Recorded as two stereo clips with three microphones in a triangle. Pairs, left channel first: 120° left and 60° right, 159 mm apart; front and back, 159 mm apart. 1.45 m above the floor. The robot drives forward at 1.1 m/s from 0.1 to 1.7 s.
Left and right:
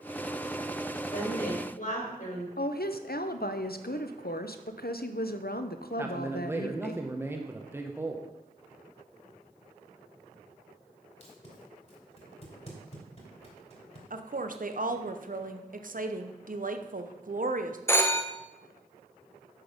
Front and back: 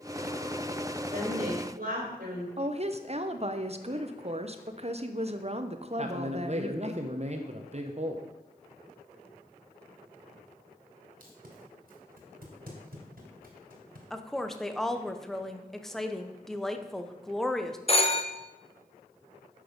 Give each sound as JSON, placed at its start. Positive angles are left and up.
{"t": 1.1, "sound": "a woman speaking", "azimuth_deg": 145, "distance_m": 3.0}
{"t": 2.6, "sound": "a woman speaking", "azimuth_deg": 135, "distance_m": 0.6}
{"t": 6.0, "sound": "a man speaking", "azimuth_deg": -135, "distance_m": 0.8}
{"t": 11.2, "sound": "tape being pulled", "azimuth_deg": 165, "distance_m": 3.0}
{"t": 14.1, "sound": "a woman speaking", "azimuth_deg": -90, "distance_m": 0.8}
{"t": 17.9, "sound": "a phone ringing", "azimuth_deg": 45, "distance_m": 0.8}